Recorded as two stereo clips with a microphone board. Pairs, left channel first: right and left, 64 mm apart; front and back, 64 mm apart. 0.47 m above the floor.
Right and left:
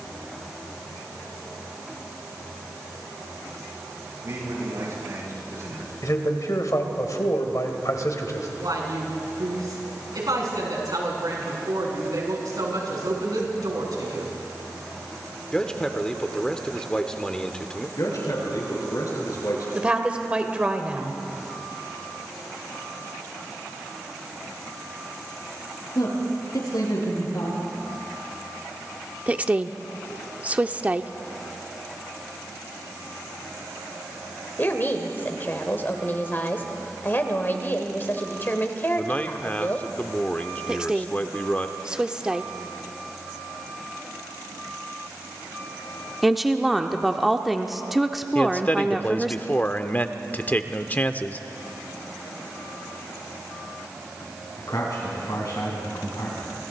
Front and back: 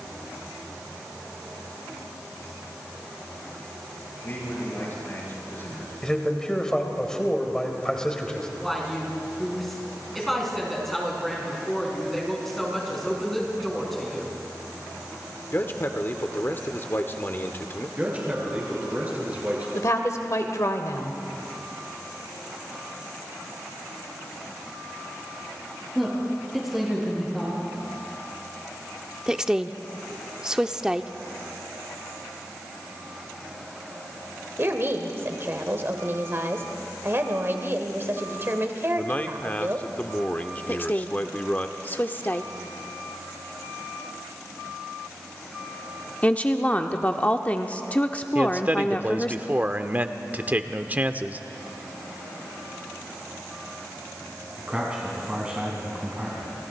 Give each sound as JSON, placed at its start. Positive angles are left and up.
{"t": 4.2, "sound": "a man speaking", "azimuth_deg": 55, "distance_m": 8.0}
{"t": 6.0, "sound": "a man speaking", "azimuth_deg": -75, "distance_m": 2.5}
{"t": 8.6, "sound": "a woman speaking", "azimuth_deg": 90, "distance_m": 6.0}
{"t": 15.5, "sound": "a man speaking", "azimuth_deg": -20, "distance_m": 1.5}
{"t": 18.0, "sound": "a man speaking", "azimuth_deg": -115, "distance_m": 6.5}
{"t": 19.8, "sound": "a woman speaking", "azimuth_deg": 20, "distance_m": 1.9}
{"t": 25.9, "sound": "a woman speaking", "azimuth_deg": -90, "distance_m": 7.5}
{"t": 29.3, "sound": "a woman speaking", "azimuth_deg": 115, "distance_m": 0.7}
{"t": 34.6, "sound": "a woman speaking", "azimuth_deg": -140, "distance_m": 2.0}
{"t": 39.0, "sound": "a man speaking", "azimuth_deg": -45, "distance_m": 1.0}
{"t": 40.7, "sound": "a woman speaking", "azimuth_deg": 25, "distance_m": 0.9}
{"t": 46.2, "sound": "a woman speaking", "azimuth_deg": 5, "distance_m": 0.8}
{"t": 48.4, "sound": "a man speaking", "azimuth_deg": -135, "distance_m": 0.9}
{"t": 54.6, "sound": "a man speaking", "azimuth_deg": -110, "distance_m": 3.5}